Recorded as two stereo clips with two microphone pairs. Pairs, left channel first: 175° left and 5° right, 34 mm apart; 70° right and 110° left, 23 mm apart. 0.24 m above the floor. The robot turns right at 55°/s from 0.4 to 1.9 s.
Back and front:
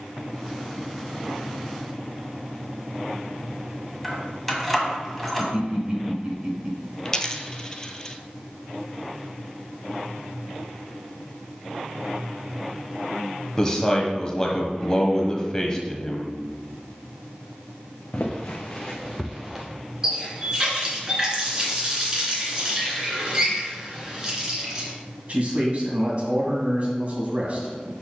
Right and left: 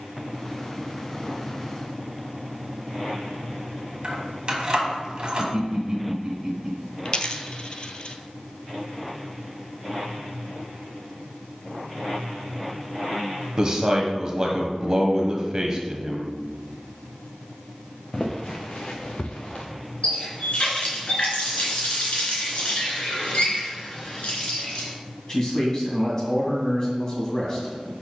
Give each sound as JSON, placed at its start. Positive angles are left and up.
{"t": 4.0, "sound": "keys jangling", "azimuth_deg": 90, "distance_m": 1.3}
{"t": 5.4, "sound": "laughter", "azimuth_deg": 45, "distance_m": 1.9}
{"t": 7.0, "sound": "a dropped coin", "azimuth_deg": -115, "distance_m": 0.6}
{"t": 13.6, "sound": "a man speaking", "azimuth_deg": 125, "distance_m": 1.1}
{"t": 18.1, "sound": "footsteps", "azimuth_deg": -140, "distance_m": 1.2}
{"t": 20.0, "sound": "a running tap", "azimuth_deg": -70, "distance_m": 2.0}
{"t": 25.3, "sound": "a man speaking", "azimuth_deg": -20, "distance_m": 2.0}